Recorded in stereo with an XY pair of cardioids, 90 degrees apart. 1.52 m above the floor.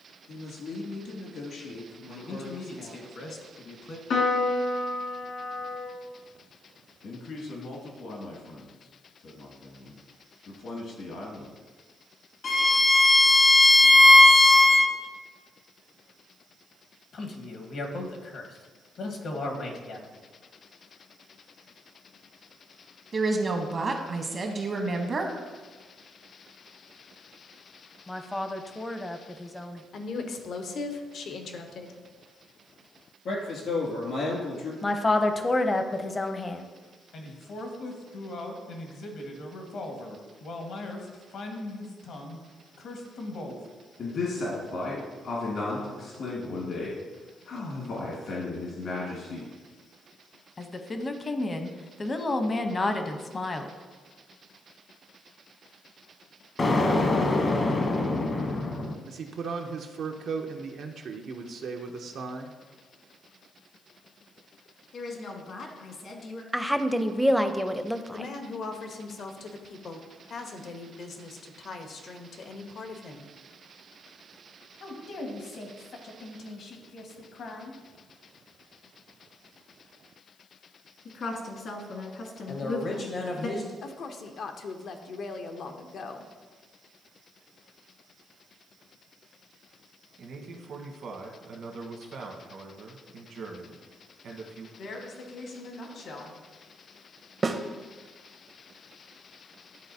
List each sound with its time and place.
0.3 s a woman speaking: 65° left, 2 m
2.1 s a man speaking: 60° left, 1.4 m
4.1 s a piano: 60° left, 1.5 m
7.0 s a man speaking: 70° left, 1.8 m
12.4 s a violin: 55° left, 1.3 m
17.1 s a man speaking: 65° left, 1.4 m
23.1 s a woman speaking: 45° right, 0.8 m
28.1 s a woman speaking: 15° left, 0.7 m
29.9 s a woman speaking: 65° left, 0.8 m
33.2 s a man speaking: 65° left, 2.5 m
34.8 s a woman speaking: 30° left, 0.7 m
37.1 s a man speaking: 70° left, 1.5 m
44.0 s a man speaking: 65° left, 1.8 m
50.6 s a woman speaking: 30° left, 0.8 m
56.6 s an explosion: 40° left, 0.9 m
59.1 s a man speaking: 70° right, 0.6 m
64.9 s a woman speaking: 60° left, 1.4 m
66.5 s a woman speaking: straight ahead, 0.6 m
68.1 s a woman speaking: 65° left, 1.0 m
74.8 s a woman speaking: 70° left, 1.6 m
81.0 s a woman speaking: 60° left, 1.5 m
82.5 s a man speaking: 65° left, 1.1 m
83.8 s a woman speaking: 65° left, 0.7 m
90.2 s a man speaking: 70° right, 1.2 m
94.8 s a woman speaking: 70° left, 1.7 m
97.4 s a snare drum: 35° right, 0.6 m